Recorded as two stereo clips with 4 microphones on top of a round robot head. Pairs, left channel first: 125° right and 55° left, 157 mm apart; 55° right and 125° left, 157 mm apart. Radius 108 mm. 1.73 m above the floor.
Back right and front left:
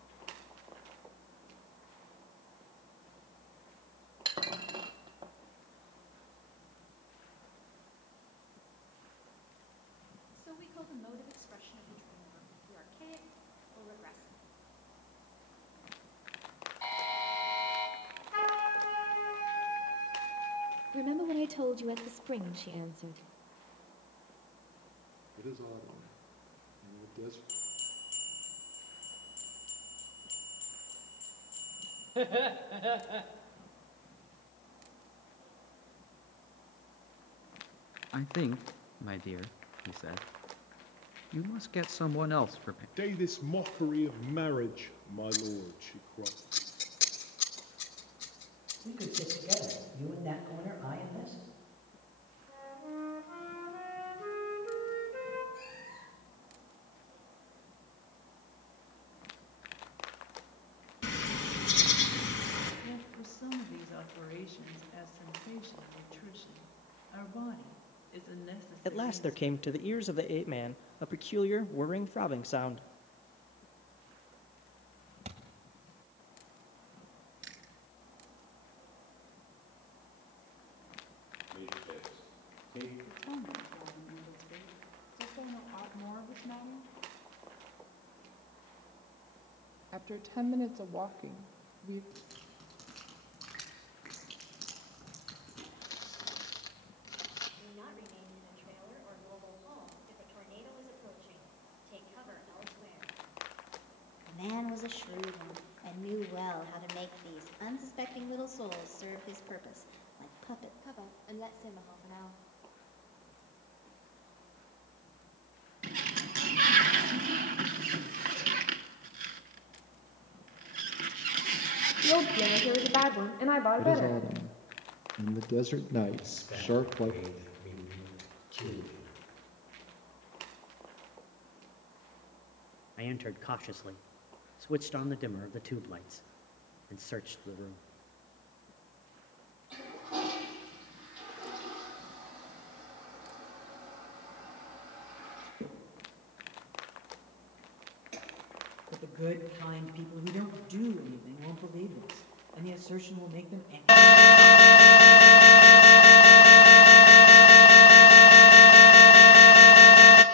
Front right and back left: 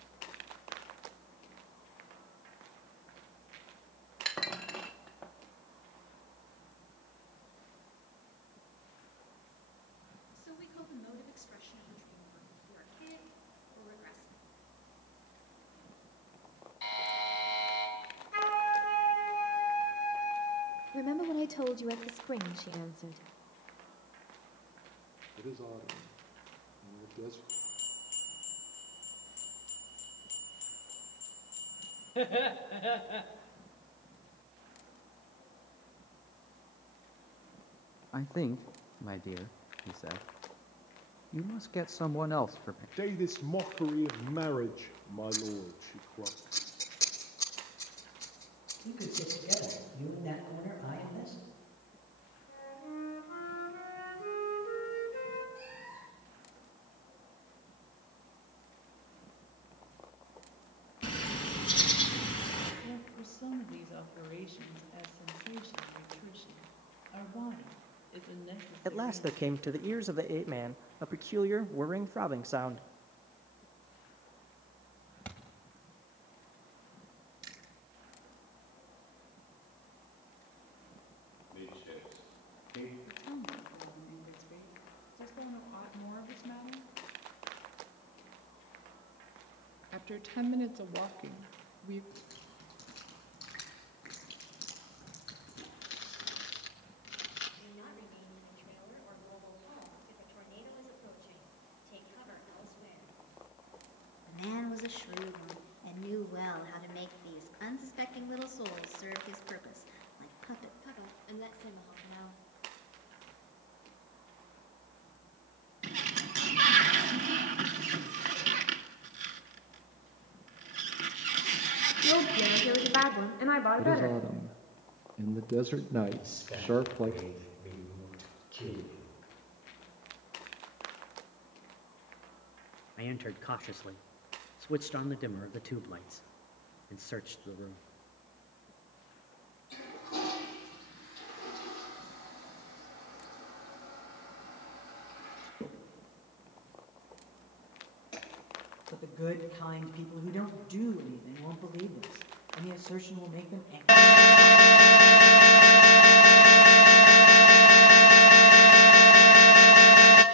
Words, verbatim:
So we call the mode of expression of the dream work the archaic or regressive. Remember when I told you at the spring, she answered. It is autumn, and with desert. I think, my dear, he said, you must get someone else for me. Day this mockery of marriage, my lord, she cried. We could sit together, you in that corner, I in this. Yet for some of these operations, as sensation, nutrition, our body is a necessary... At last there came to the ears of the ape-man a peculiar, whirring, throbbing sound. The tongue may throb in Ingrid's fate. Dost thou know aught more of this matter? After ten minutes of walking, we... Do not remain in a trailer or mobile home if a tornado is approaching. Take cover elsewhere. The man was a shrewd one, and knew well how to make these unsuspecting little souls serve his purpose, like puppets. Papa, and let Simba help him out. The old piano here was a bad one, and I bought it better. It is autumn, and the desert nights, sharp like... kill you. I entered cautiously, switched on the dimmer of the tube lights, and searched the room. But the good, kind people who don't do anything won't believe this, and the assertion will make them angry.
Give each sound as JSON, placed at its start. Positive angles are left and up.
{"t": 4.2, "sound": "dishes clattering", "azimuth_deg": 25, "distance_m": 0.8}
{"t": 10.3, "sound": "a woman speaking", "azimuth_deg": -45, "distance_m": 5.0}
{"t": 16.8, "sound": "a buzzer", "azimuth_deg": -50, "distance_m": 6.0}
{"t": 18.3, "sound": "a flute", "azimuth_deg": -85, "distance_m": 6.5}
{"t": 20.9, "sound": "a woman speaking", "azimuth_deg": 5, "distance_m": 0.8}
{"t": 25.4, "sound": "a man speaking", "azimuth_deg": 60, "distance_m": 1.4}
{"t": 27.5, "sound": "a bell", "azimuth_deg": -65, "distance_m": 9.0}
{"t": 32.1, "sound": "laughter", "azimuth_deg": -5, "distance_m": 2.5}
{"t": 38.1, "sound": "a man speaking", "azimuth_deg": -130, "distance_m": 0.5}
{"t": 43.0, "sound": "a man speaking", "azimuth_deg": -120, "distance_m": 0.8}
{"t": 45.3, "sound": "scissors", "azimuth_deg": -130, "distance_m": 3.0}
{"t": 48.8, "sound": "a man speaking", "azimuth_deg": -25, "distance_m": 9.0}
{"t": 52.5, "sound": "a flute", "azimuth_deg": -25, "distance_m": 6.0}
{"t": 55.5, "sound": "a cat meowing", "azimuth_deg": -155, "distance_m": 7.0}
{"t": 61.0, "sound": "a bird", "azimuth_deg": -120, "distance_m": 5.0}
{"t": 62.8, "sound": "a woman speaking", "azimuth_deg": -115, "distance_m": 3.5}
{"t": 68.8, "sound": "a man speaking", "azimuth_deg": -165, "distance_m": 0.5}
{"t": 75.2, "sound": "a thud", "azimuth_deg": 20, "distance_m": 1.8}
{"t": 77.4, "sound": "chewing", "azimuth_deg": 60, "distance_m": 1.7}
{"t": 81.5, "sound": "a man speaking", "azimuth_deg": -60, "distance_m": 4.0}
{"t": 83.1, "sound": "a woman speaking", "azimuth_deg": -85, "distance_m": 3.5}
{"t": 89.9, "sound": "a woman speaking", "azimuth_deg": 125, "distance_m": 0.8}
{"t": 92.1, "sound": "dripping", "azimuth_deg": -35, "distance_m": 6.5}
{"t": 95.8, "sound": "crumpling", "azimuth_deg": -55, "distance_m": 1.7}
{"t": 97.6, "sound": "a woman speaking", "azimuth_deg": -25, "distance_m": 7.5}
{"t": 104.3, "sound": "a woman speaking", "azimuth_deg": -70, "distance_m": 2.5}
{"t": 110.8, "sound": "a woman speaking", "azimuth_deg": -50, "distance_m": 2.5}
{"t": 115.8, "sound": "a sliding door", "azimuth_deg": 85, "distance_m": 1.0}
{"t": 122.0, "sound": "a woman speaking", "azimuth_deg": -70, "distance_m": 1.5}
{"t": 123.8, "sound": "a man speaking", "azimuth_deg": -160, "distance_m": 0.8}
{"t": 126.2, "sound": "a man speaking", "azimuth_deg": -135, "distance_m": 9.5}
{"t": 133.0, "sound": "a man speaking", "azimuth_deg": -85, "distance_m": 0.9}
{"t": 139.7, "sound": "a toilet flushing", "azimuth_deg": -25, "distance_m": 9.0}
{"t": 145.6, "sound": "a crack", "azimuth_deg": 5, "distance_m": 4.5}
{"t": 148.9, "sound": "a man speaking", "azimuth_deg": 5, "distance_m": 2.5}
{"t": 153.9, "sound": "an alarm", "azimuth_deg": -85, "distance_m": 1.1}